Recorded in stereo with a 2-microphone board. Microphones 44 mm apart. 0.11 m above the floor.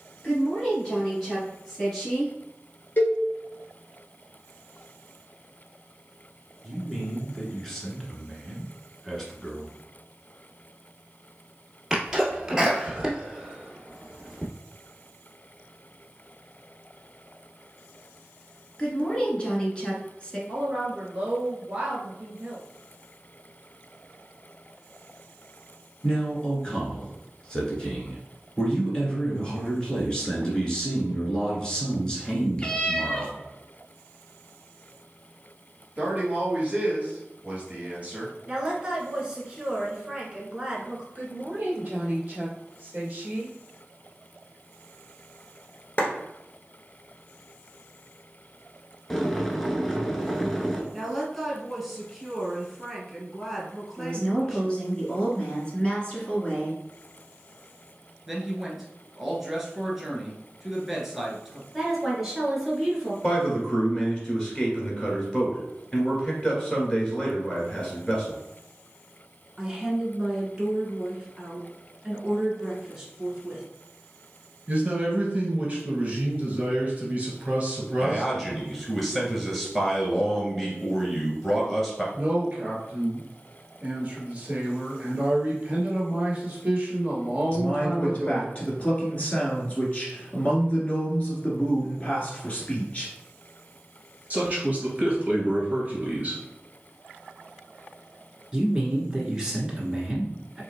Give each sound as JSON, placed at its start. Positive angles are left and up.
{"t": 0.2, "sound": "a woman speaking", "side_deg": 30, "distance_m": 2.0}
{"t": 3.0, "sound": "a cowbell", "side_deg": 45, "distance_m": 1.5}
{"t": 6.6, "sound": "a man speaking", "side_deg": 5, "distance_m": 1.1}
{"t": 11.9, "sound": "a sneeze", "side_deg": -10, "distance_m": 1.8}
{"t": 18.8, "sound": "a woman speaking", "side_deg": 20, "distance_m": 1.1}
{"t": 20.5, "sound": "a woman speaking", "side_deg": -25, "distance_m": 1.9}
{"t": 26.0, "sound": "a man speaking", "side_deg": 15, "distance_m": 1.6}
{"t": 32.6, "sound": "a cat meowing", "side_deg": 20, "distance_m": 0.7}
{"t": 36.0, "sound": "a man speaking", "side_deg": -25, "distance_m": 2.0}
{"t": 38.5, "sound": "a woman speaking", "side_deg": -20, "distance_m": 1.2}
{"t": 41.1, "sound": "a woman speaking", "side_deg": -25, "distance_m": 1.9}
{"t": 46.0, "sound": "a clap", "side_deg": 35, "distance_m": 1.3}
{"t": 49.1, "sound": "boiling", "side_deg": 5, "distance_m": 0.6}
{"t": 50.9, "sound": "a woman speaking", "side_deg": 0, "distance_m": 1.8}
{"t": 54.0, "sound": "a woman speaking", "side_deg": 20, "distance_m": 1.4}
{"t": 58.3, "sound": "a man speaking", "side_deg": -5, "distance_m": 2.0}
{"t": 61.7, "sound": "a woman speaking", "side_deg": 0, "distance_m": 1.8}
{"t": 63.2, "sound": "a man speaking", "side_deg": 15, "distance_m": 1.9}
{"t": 69.6, "sound": "a woman speaking", "side_deg": -15, "distance_m": 1.1}
{"t": 74.7, "sound": "a man speaking", "side_deg": -30, "distance_m": 1.7}
{"t": 78.0, "sound": "a man speaking", "side_deg": 5, "distance_m": 1.6}
{"t": 82.1, "sound": "a man speaking", "side_deg": -25, "distance_m": 1.7}
{"t": 87.5, "sound": "a man speaking", "side_deg": 25, "distance_m": 1.6}
{"t": 94.3, "sound": "a man speaking", "side_deg": -30, "distance_m": 1.8}
{"t": 98.5, "sound": "a man speaking", "side_deg": -15, "distance_m": 1.2}